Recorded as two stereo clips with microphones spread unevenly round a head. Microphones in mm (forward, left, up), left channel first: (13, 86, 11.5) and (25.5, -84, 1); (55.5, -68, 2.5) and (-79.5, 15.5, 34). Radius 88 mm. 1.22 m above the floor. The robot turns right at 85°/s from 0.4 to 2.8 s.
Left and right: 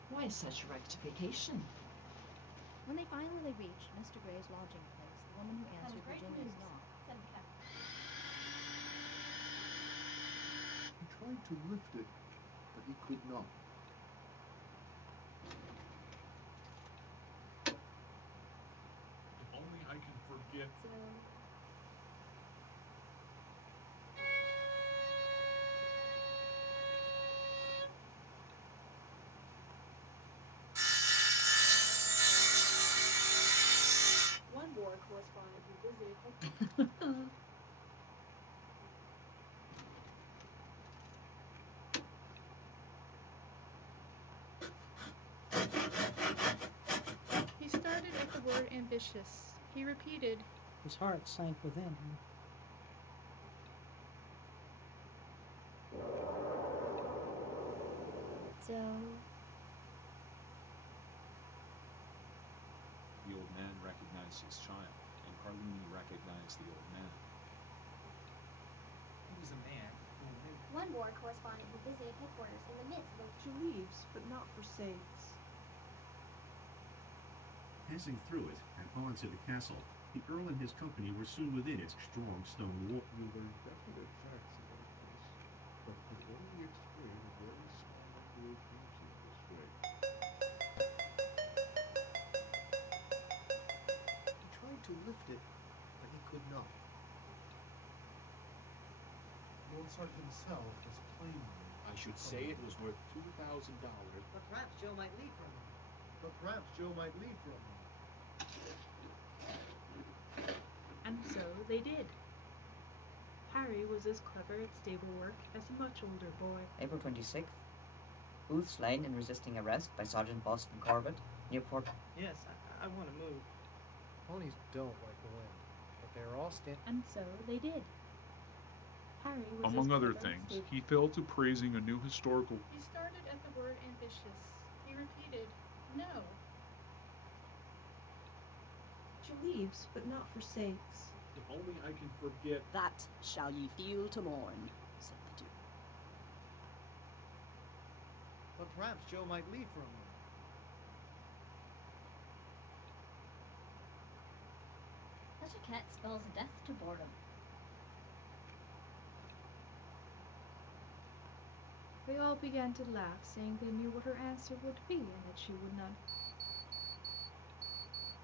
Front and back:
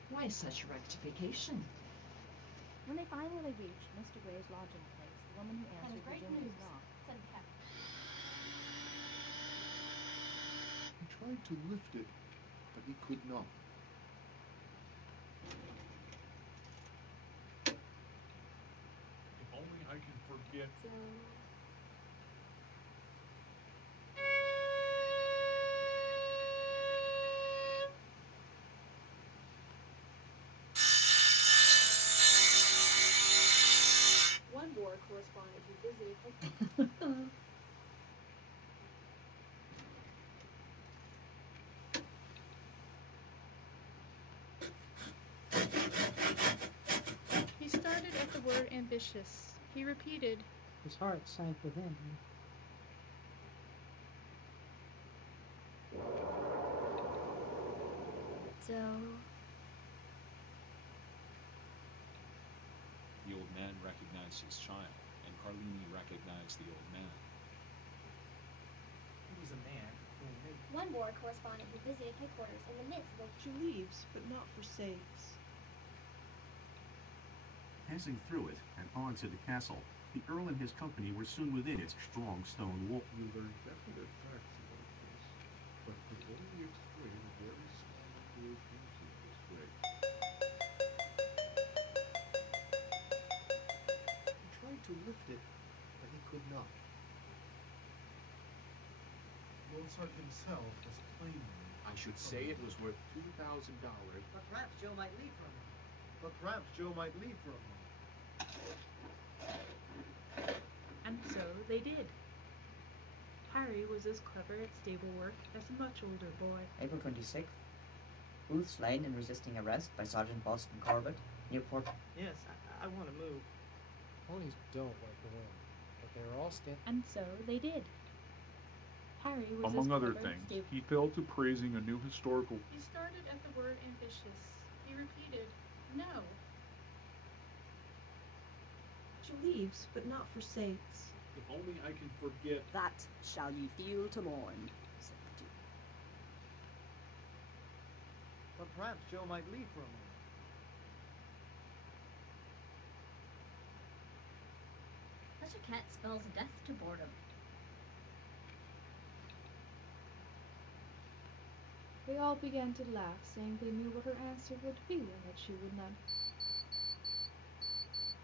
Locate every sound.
0.1 s a woman speaking: 40° right, 1.3 m; by 1.8 s 80° left, 1.3 m
2.9 s a woman speaking: 65° left, 0.5 m
5.8 s a woman speaking: 150° right, 3 m
7.6 s a blender: 95° left, 2 m
11.0 s a man speaking: 160° right, 0.9 m
15.4 s keys jangling: 170° right, 1.3 m
19.4 s a man speaking: 95° left, 2 m
20.8 s a woman speaking: 150° right, 2.5 m
24.2 s a violin: 115° right, 1.0 m
30.8 s sawing: 155° right, 1.1 m
34.5 s a woman speaking: 145° right, 3 m
36.4 s a giggle: 85° left, 1.3 m
39.7 s keys jangling: 105° left, 1.3 m
44.6 s sawing: straight behind, 2.5 m
47.6 s a woman speaking: 50° right, 0.5 m
50.8 s a man speaking: 35° left, 0.7 m
55.9 s an explosion: 165° left, 2 m
58.6 s a woman speaking: 30° right, 0.5 m
63.2 s a man speaking: 155° right, 1.0 m
69.3 s a man speaking: 65° left, 1.6 m
70.7 s a woman speaking: 155° right, 2 m
73.4 s a woman speaking: 160° right, 1.1 m
77.9 s a man speaking: 135° right, 3 m
83.1 s a man speaking: 140° left, 0.9 m
89.8 s a ringtone: 85° right, 0.7 m
94.4 s a man speaking: 100° left, 1.1 m
99.7 s a man speaking: 165° left, 2 m
101.8 s a man speaking: 155° left, 1.8 m
104.3 s a man speaking: 125° left, 1.9 m
106.2 s a man speaking: 125° right, 2.5 m
108.4 s chewing: 130° right, 2.5 m
111.0 s a woman speaking: 125° left, 1.2 m
116.8 s a man speaking: 35° left, 1.2 m
120.8 s ticking: 145° right, 3 m
122.2 s a man speaking: 60° left, 1.4 m
124.3 s a man speaking: 10° right, 0.7 m
126.9 s a woman speaking: 145° right, 0.6 m
129.6 s a man speaking: 70° left, 0.6 m
132.7 s a woman speaking: 140° left, 2.0 m
139.2 s a woman speaking: 140° left, 1.4 m
141.3 s a man speaking: 170° right, 2.5 m
142.7 s a woman speaking: 30° left, 0.5 m
148.6 s a man speaking: 50° left, 0.6 m
155.4 s a woman speaking: 160° left, 2 m
162.1 s a woman speaking: 85° left, 0.9 m
166.1 s an alarm clock: 130° right, 1.3 m